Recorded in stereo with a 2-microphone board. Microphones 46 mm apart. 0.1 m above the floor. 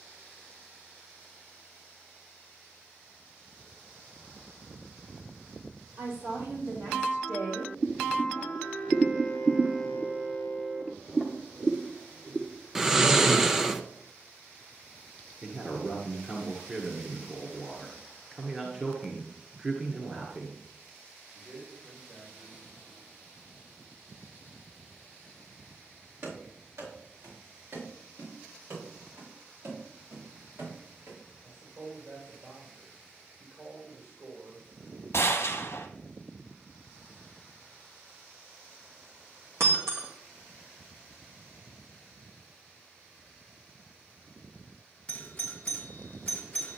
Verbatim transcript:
I saw him the next day. They had a rough and tumble crib in the cold water, coming out choking, dripping and laughing.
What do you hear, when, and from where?
6.0 s a woman speaking: 50° right (ahead or behind), 3 m; by 7.7 s 70° right (ahead or behind), 3.5 m
7.8 s boiling: 25° right (ahead or behind), 1.2 m
12.8 s snoring: 10° right (ahead or behind), 0.6 m
15.4 s a man speaking: 15° right (ahead or behind), 1.4 m
21.3 s a man speaking: 40° right (ahead or behind), 4 m
26.2 s running footsteps: 75° right (ahead or behind), 3.5 m; by 31.2 s 80° right, 7.5 m
31.4 s a man speaking: 50° right (ahead or behind), 3 m
35.1 s a gunshot: 65° left (ahead or behind), 1.1 m
39.6 s breaking glass: 70° right (ahead or behind), 1.8 m
45.1 s a doorbell: 20° left (ahead or behind), 1.8 m